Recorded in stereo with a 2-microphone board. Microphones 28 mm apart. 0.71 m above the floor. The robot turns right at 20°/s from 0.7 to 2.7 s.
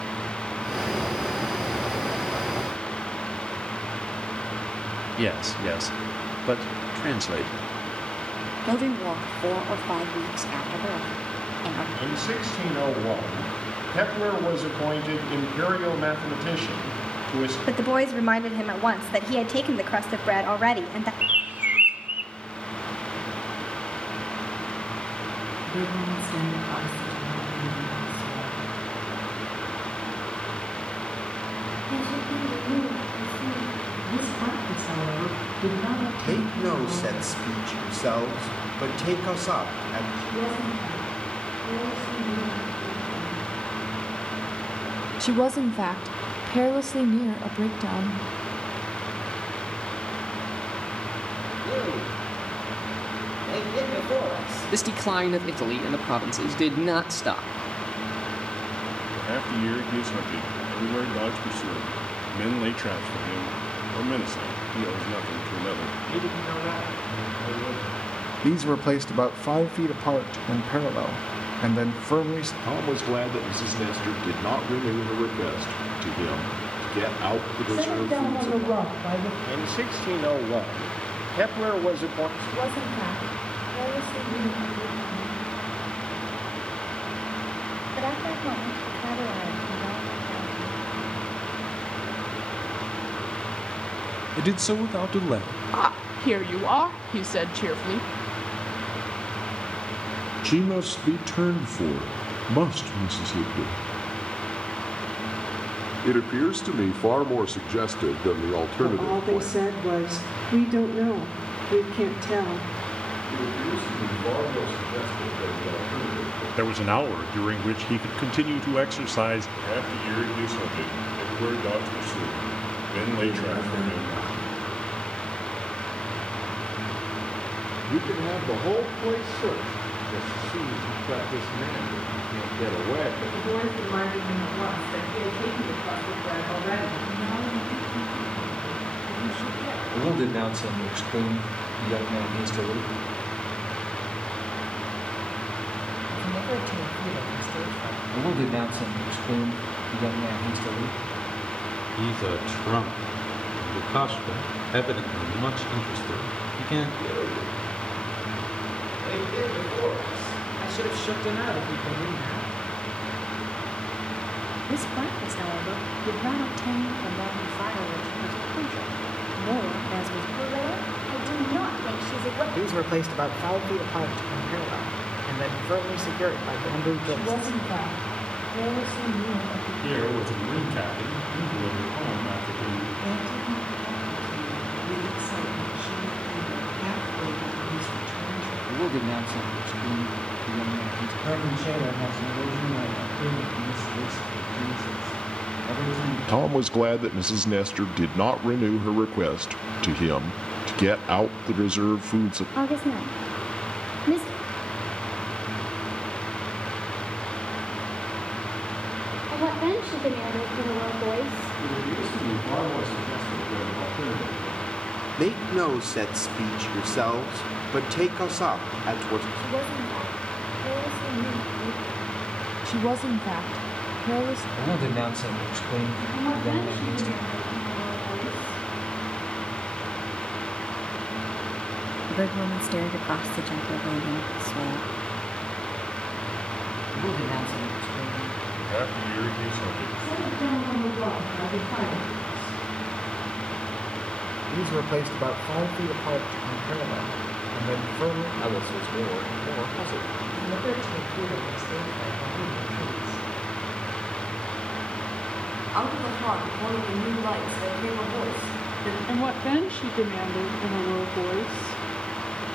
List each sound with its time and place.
5.2 s a man speaking: centre (ahead or behind), 0.9 m
8.7 s a woman speaking: 30° right (ahead or behind), 1.5 m
11.9 s a man speaking: 25° right (ahead or behind), 4.5 m
17.7 s a woman speaking: 15° left (ahead or behind), 1.3 m
21.2 s a bird: 60° right (ahead or behind), 0.6 m
25.7 s a woman speaking: 65° right (ahead or behind), 6 m
31.9 s a woman speaking: 65° left (ahead or behind), 7.5 m
34.0 s a woman speaking: 55° right (ahead or behind), 6.5 m
36.2 s a man speaking: 10° right (ahead or behind), 3.5 m
40.2 s a woman speaking: 35° right (ahead or behind), 9 m
45.2 s a woman speaking: 15° left (ahead or behind), 1.0 m
51.6 s a man speaking: 5° right (ahead or behind), 9.5 m
54.7 s a man speaking: 5° right (ahead or behind), 1.0 m
59.2 s a man speaking: 15° left (ahead or behind), 1.0 m
66.1 s a man speaking: 60° left (ahead or behind), 6 m
68.4 s a man speaking: 20° left (ahead or behind), 0.9 m
72.6 s a man speaking: 55° right (ahead or behind), 1.8 m
77.7 s a woman speaking: 35° right (ahead or behind), 3 m
79.5 s a man speaking: 50° right (ahead or behind), 1.2 m
82.4 s a woman speaking: 70° left (ahead or behind), 2.5 m
88.0 s a woman speaking: 55° right (ahead or behind), 3.5 m
94.4 s a man speaking: 5° left (ahead or behind), 0.9 m
95.7 s a woman speaking: 25° left (ahead or behind), 0.6 m
100.4 s a man speaking: 10° right (ahead or behind), 1.0 m
106.0 s a man speaking: 30° left (ahead or behind), 1.2 m
108.8 s a woman speaking: 35° right (ahead or behind), 1.8 m
113.3 s a man speaking: 75° left (ahead or behind), 10 m
116.6 s a man speaking: centre (ahead or behind), 1.0 m
119.6 s a man speaking: 20° right (ahead or behind), 3.5 m
123.2 s a man speaking: 75° right (ahead or behind), 8.5 m
127.9 s a man speaking: 15° right (ahead or behind), 2.5 m
133.2 s a woman speaking: 50° left (ahead or behind), 10 m
137.0 s a woman speaking: centre (ahead or behind), 5 m
139.9 s a man speaking: 35° right (ahead or behind), 3.5 m
146.1 s a man speaking: 75° right (ahead or behind), 3.5 m
148.1 s a man speaking: 60° right (ahead or behind), 3.5 m
152.0 s a man speaking: 35° left (ahead or behind), 1.7 m
157.0 s a man speaking: 35° left (ahead or behind), 9.5 m
160.6 s a man speaking: 5° right (ahead or behind), 9 m
164.6 s a woman speaking: 20° right (ahead or behind), 1.9 m
170.4 s a woman speaking: 30° right (ahead or behind), 3.5 m
172.6 s a man speaking: 40° right (ahead or behind), 1.7 m
177.1 s a woman speaking: 55° left (ahead or behind), 4.5 m
179.8 s a man speaking: 5° right (ahead or behind), 6 m
183.0 s a woman speaking: 45° right (ahead or behind), 6 m
188.7 s a man speaking: 50° right (ahead or behind), 1.5 m
191.2 s a woman speaking: 5° right (ahead or behind), 3.5 m
196.3 s a man speaking: 35° right (ahead or behind), 0.6 m
202.6 s a woman speaking: 5° left (ahead or behind), 0.9 m
209.3 s a woman speaking: 75° right (ahead or behind), 2 m
211.6 s a man speaking: 30° left (ahead or behind), 5.5 m
215.2 s a man speaking: 25° right (ahead or behind), 1.3 m
219.3 s a woman speaking: 75° right (ahead or behind), 3 m
222.7 s a woman speaking: 25° right (ahead or behind), 0.8 m
224.6 s a man speaking: 30° left (ahead or behind), 3 m
226.1 s a woman speaking: 85° left, 5.5 m
232.1 s a woman speaking: 40° left (ahead or behind), 1.0 m
236.9 s a man speaking: 60° left (ahead or behind), 4 m
238.6 s a man speaking: 60° left (ahead or behind), 2.5 m
240.0 s a woman speaking: 65° left (ahead or behind), 7.5 m
244.5 s a man speaking: 65° right (ahead or behind), 2.5 m
248.4 s a man speaking: 70° left (ahead or behind), 2 m
250.3 s a man speaking: 25° right (ahead or behind), 4 m
255.7 s a woman speaking: 65° right (ahead or behind), 7 m
259.1 s a woman speaking: 50° left (ahead or behind), 1.3 m